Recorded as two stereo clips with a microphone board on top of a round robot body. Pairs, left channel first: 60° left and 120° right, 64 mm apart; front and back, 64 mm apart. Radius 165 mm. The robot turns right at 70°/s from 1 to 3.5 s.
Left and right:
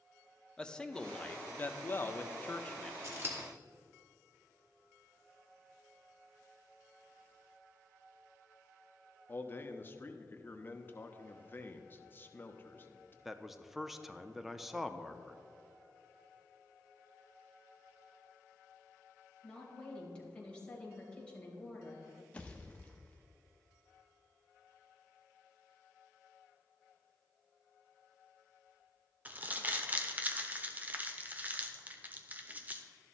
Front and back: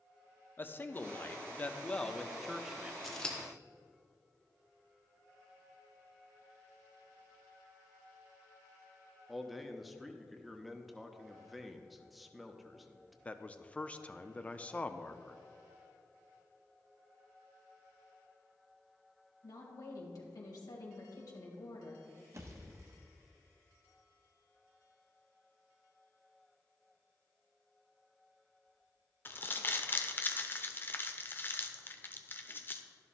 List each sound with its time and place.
0.6 s a man speaking: 5° right, 0.9 m; by 2.9 s 130° left, 0.9 m
3.0 s scissors: 90° right, 1.9 m; by 3.4 s 65° right, 1.9 m
9.3 s a man speaking: 90° left, 0.9 m
13.2 s a man speaking: 40° right, 0.8 m
19.4 s a woman speaking: 15° right, 2.5 m
22.3 s a pop: 135° left, 0.5 m
29.2 s crumpling: 55° right, 0.9 m